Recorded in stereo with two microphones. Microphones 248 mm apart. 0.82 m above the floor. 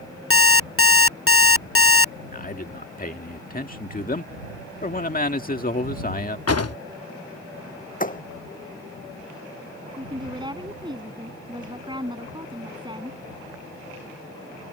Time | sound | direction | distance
0.3 | an alarm clock | 60° left (ahead or behind) | ?
2.3 | a man speaking | 35° left (ahead or behind) | ?
6.5 | a drawer | 70° left (ahead or behind) | ?
8.0 | a thud | 35° left (ahead or behind) | ?
10.0 | a woman speaking | 15° right (ahead or behind) | ?